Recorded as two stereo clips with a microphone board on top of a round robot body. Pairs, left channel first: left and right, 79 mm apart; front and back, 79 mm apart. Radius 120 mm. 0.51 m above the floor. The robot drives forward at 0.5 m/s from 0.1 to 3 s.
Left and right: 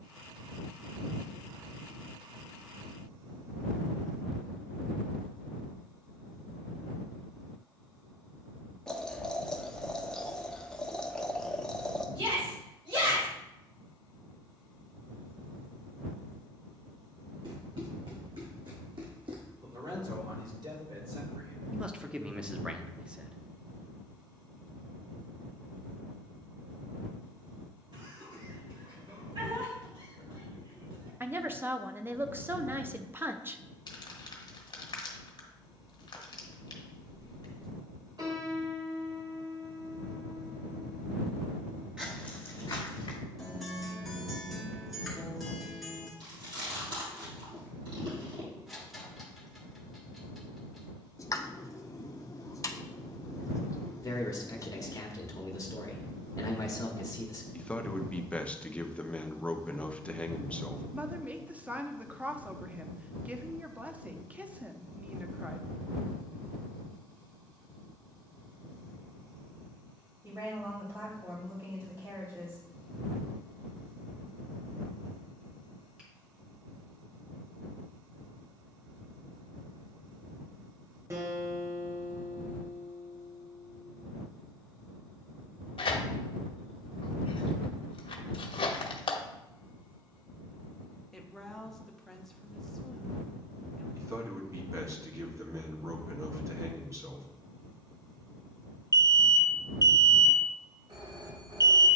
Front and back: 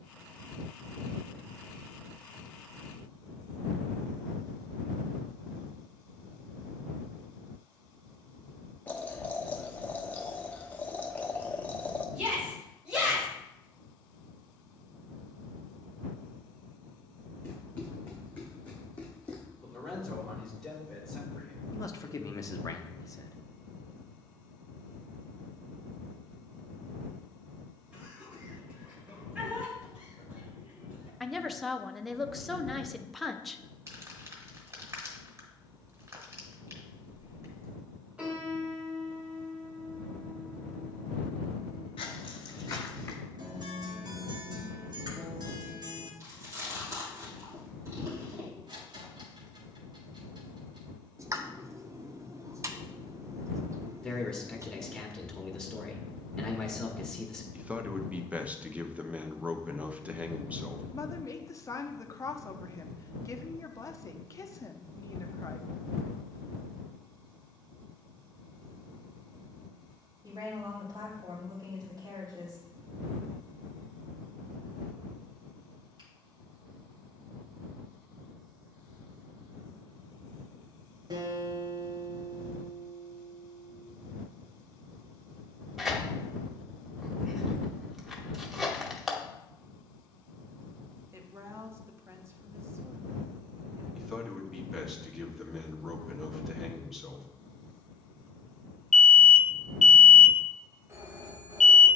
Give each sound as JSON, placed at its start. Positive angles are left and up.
{"t": 8.9, "sound": "boiling", "azimuth_deg": 25, "distance_m": 1.0}
{"t": 12.2, "sound": "a shout", "azimuth_deg": -100, "distance_m": 3.5}
{"t": 17.4, "sound": "running footsteps", "azimuth_deg": -70, "distance_m": 3.5}
{"t": 19.6, "sound": "a man speaking", "azimuth_deg": -85, "distance_m": 3.0}
{"t": 21.7, "sound": "a man speaking", "azimuth_deg": -15, "distance_m": 0.9}
{"t": 27.9, "sound": "laughter", "azimuth_deg": -105, "distance_m": 3.0}
{"t": 31.2, "sound": "a woman speaking", "azimuth_deg": -90, "distance_m": 0.7}
{"t": 33.9, "sound": "crumpling", "azimuth_deg": 125, "distance_m": 1.0}
{"t": 38.2, "sound": "a piano", "azimuth_deg": -105, "distance_m": 2.0}
{"t": 42.0, "sound": "footsteps", "azimuth_deg": -10, "distance_m": 0.6}
{"t": 43.4, "sound": "a guitar", "azimuth_deg": 180, "distance_m": 1.7}
{"t": 46.2, "sound": "chewing", "azimuth_deg": -120, "distance_m": 3.0}
{"t": 48.7, "sound": "a rattle", "azimuth_deg": 180, "distance_m": 1.7}
{"t": 51.2, "sound": "a pop", "azimuth_deg": 135, "distance_m": 0.7}
{"t": 54.0, "sound": "a man speaking", "azimuth_deg": 75, "distance_m": 1.3}
{"t": 57.5, "sound": "a man speaking", "azimuth_deg": 140, "distance_m": 0.8}
{"t": 60.9, "sound": "a woman speaking", "azimuth_deg": -25, "distance_m": 0.8}
{"t": 70.2, "sound": "a woman speaking", "azimuth_deg": -145, "distance_m": 3.0}
{"t": 76.0, "sound": "a finger snap", "azimuth_deg": -165, "distance_m": 2.0}
{"t": 81.1, "sound": "a guitar", "azimuth_deg": -145, "distance_m": 2.0}
{"t": 85.8, "sound": "tearing paper", "azimuth_deg": 90, "distance_m": 0.8}
{"t": 91.1, "sound": "a woman speaking", "azimuth_deg": 175, "distance_m": 1.2}
{"t": 94.0, "sound": "a man speaking", "azimuth_deg": -95, "distance_m": 1.5}
{"t": 98.9, "sound": "an alarm", "azimuth_deg": -80, "distance_m": 0.7}
{"t": 100.9, "sound": "a phone ringing", "azimuth_deg": -120, "distance_m": 2.0}